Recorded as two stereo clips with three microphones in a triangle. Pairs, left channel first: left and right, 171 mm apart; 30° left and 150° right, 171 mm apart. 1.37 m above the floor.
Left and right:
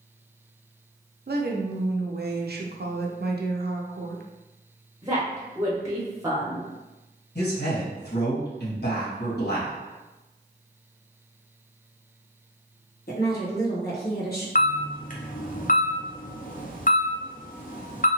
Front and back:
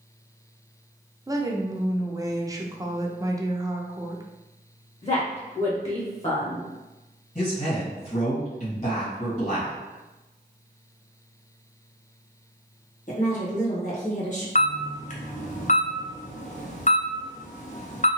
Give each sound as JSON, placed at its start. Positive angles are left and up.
{"t": 1.3, "sound": "a woman speaking", "azimuth_deg": -80, "distance_m": 0.5}
{"t": 5.0, "sound": "a woman speaking", "azimuth_deg": -20, "distance_m": 1.0}
{"t": 7.3, "sound": "a man speaking", "azimuth_deg": 80, "distance_m": 1.8}
{"t": 13.1, "sound": "a woman speaking", "azimuth_deg": 70, "distance_m": 1.1}
{"t": 14.6, "sound": "a camera shutter", "azimuth_deg": 65, "distance_m": 0.6}